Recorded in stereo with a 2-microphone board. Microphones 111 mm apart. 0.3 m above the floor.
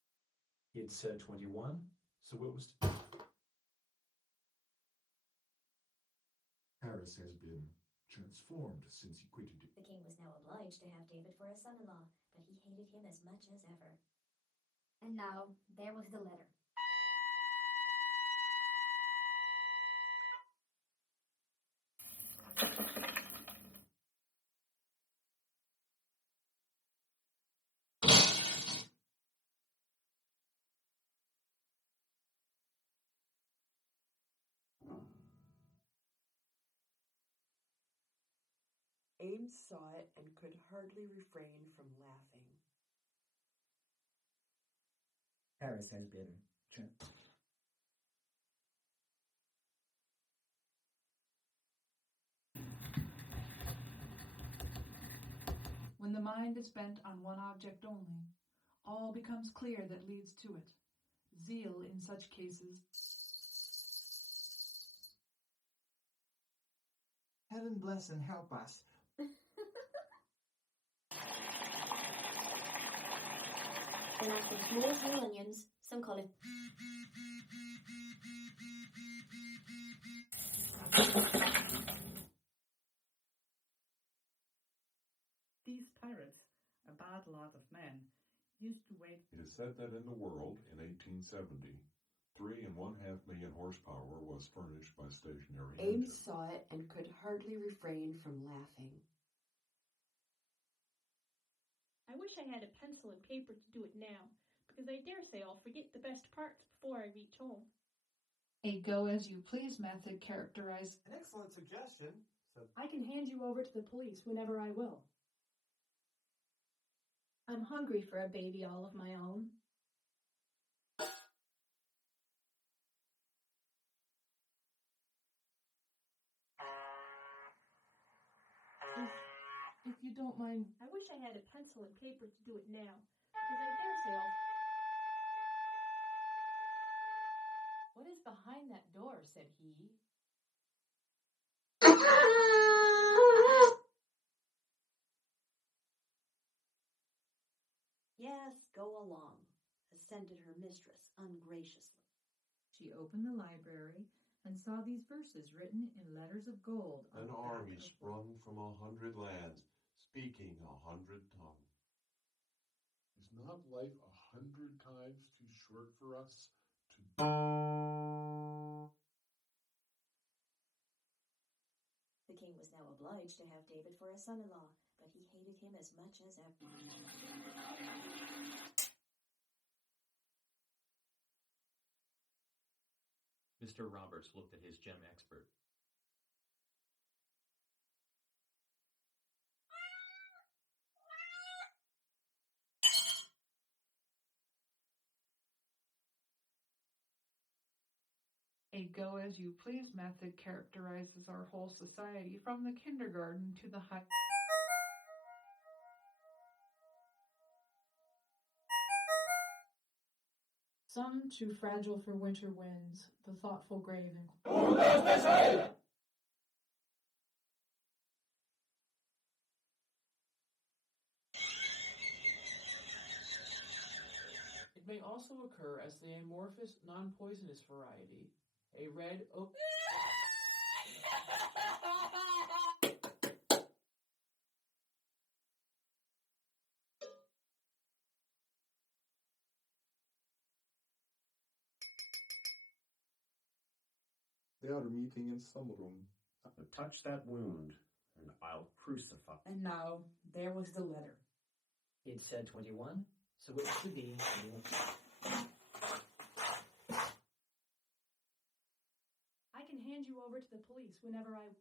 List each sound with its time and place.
0.7 s a man speaking: 30° left (ahead or behind), 2 m
2.8 s a thud: 40° right (ahead or behind), 0.7 m
6.8 s a man speaking: 25° left (ahead or behind), 2 m
9.8 s a woman speaking: 5° left (ahead or behind), 1.8 m
15.0 s a woman speaking: 15° left (ahead or behind), 1.5 m
16.8 s a trumpet: 15° right (ahead or behind), 1.1 m
22.0 s an explosion: 15° right (ahead or behind), 0.6 m
28.0 s breaking glass: 45° left (ahead or behind), 1.6 m
34.8 s a piano: 30° left (ahead or behind), 2.5 m
39.2 s a woman speaking: 25° right (ahead or behind), 0.9 m
45.6 s a man speaking: 20° right (ahead or behind), 0.9 m
47.0 s a gunshot: 35° left (ahead or behind), 1.7 m
52.5 s writing: 10° left (ahead or behind), 0.5 m
56.0 s a woman speaking: 35° left (ahead or behind), 2 m
62.9 s a bell: 30° left (ahead or behind), 1.2 m
67.5 s a man speaking: 30° left (ahead or behind), 2.5 m
69.2 s a giggle: 25° left (ahead or behind), 1.9 m
71.1 s boiling: 10° right (ahead or behind), 0.5 m
74.2 s a woman speaking: 5° right (ahead or behind), 1.4 m
76.3 s a phone buzzing: 5° right (ahead or behind), 1.2 m
80.3 s an explosion: 20° right (ahead or behind), 1.5 m
85.7 s a man speaking: 15° right (ahead or behind), 0.9 m
89.3 s a man speaking: 40° left (ahead or behind), 1.9 m
95.8 s a woman speaking: 35° right (ahead or behind), 1.0 m
102.1 s a woman speaking: 10° right (ahead or behind), 0.9 m
108.6 s a woman speaking: 50° left (ahead or behind), 1.2 m
111.0 s a man speaking: 35° left (ahead or behind), 2 m
112.8 s a woman speaking: 35° left (ahead or behind), 1.3 m
117.5 s a woman speaking: 20° left (ahead or behind), 2 m
121.0 s a snare drum: 45° left (ahead or behind), 2 m
126.6 s a buzzer: 25° right (ahead or behind), 0.9 m
128.9 s a woman speaking: 35° left (ahead or behind), 1.5 m
130.8 s a woman speaking: 20° left (ahead or behind), 2.0 m
133.3 s a flute: 10° left (ahead or behind), 0.5 m
137.9 s a woman speaking: 10° right (ahead or behind), 1.8 m
141.8 s a scream: 40° left (ahead or behind), 1.1 m
148.2 s a woman speaking: 10° right (ahead or behind), 1.3 m
152.7 s a woman speaking: 30° right (ahead or behind), 1.5 m
157.1 s a man speaking: 10° left (ahead or behind), 2 m
163.2 s a man speaking: 35° left (ahead or behind), 1.7 m
167.2 s a guitar: 70° left (ahead or behind), 1.5 m
172.3 s a woman speaking: 30° left (ahead or behind), 1.7 m
176.6 s a toilet flushing: 15° right (ahead or behind), 1.8 m
178.8 s hammering: 30° left (ahead or behind), 1.2 m
183.6 s a man speaking: 10° right (ahead or behind), 0.9 m
189.7 s a cat meowing: centre (ahead or behind), 1.3 m
192.8 s dishes clattering: 50° left (ahead or behind), 1.1 m
198.7 s a woman speaking: 10° right (ahead or behind), 1.0 m
204.1 s a ringtone: 15° right (ahead or behind), 0.5 m
210.9 s a woman speaking: 40° left (ahead or behind), 1.8 m
214.4 s a shout: 5° right (ahead or behind), 1.9 m
221.3 s a bird: 65° right (ahead or behind), 0.6 m
224.8 s a woman speaking: 40° left (ahead or behind), 1.8 m
229.5 s crying: 55° right (ahead or behind), 0.6 m
232.8 s a clap: 45° left (ahead or behind), 1.9 m
237.0 s a cowbell: 10° left (ahead or behind), 1.5 m
241.8 s a clink: 30° right (ahead or behind), 0.6 m
244.6 s a man speaking: 35° left (ahead or behind), 1.3 m
246.6 s a man speaking: 20° left (ahead or behind), 1.0 m
249.4 s a woman speaking: 25° left (ahead or behind), 1.1 m
252.1 s a man speaking: 40° left (ahead or behind), 1.9 m
253.6 s footsteps: 65° left (ahead or behind), 1.0 m; by 257.2 s 35° left (ahead or behind), 1.9 m
259.5 s a woman speaking: centre (ahead or behind), 1.0 m